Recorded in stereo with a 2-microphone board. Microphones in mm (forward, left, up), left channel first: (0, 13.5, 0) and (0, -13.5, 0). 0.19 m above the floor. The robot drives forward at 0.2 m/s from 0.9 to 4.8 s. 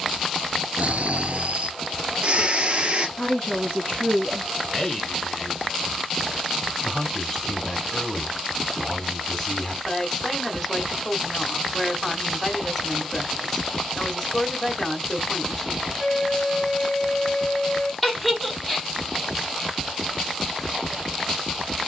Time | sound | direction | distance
0.8 | snoring | 60° right (ahead or behind) | 0.7 m
3.2 | a woman speaking | 40° left (ahead or behind) | 1.9 m
4.7 | a man speaking | 25° left (ahead or behind) | 1.1 m
6.8 | a man speaking | 15° left (ahead or behind) | 1.5 m
9.8 | a woman speaking | 15° left (ahead or behind) | 1.1 m
16.0 | a flute | 35° left (ahead or behind) | 1.2 m
18.0 | a giggle | centre (ahead or behind) | 2.5 m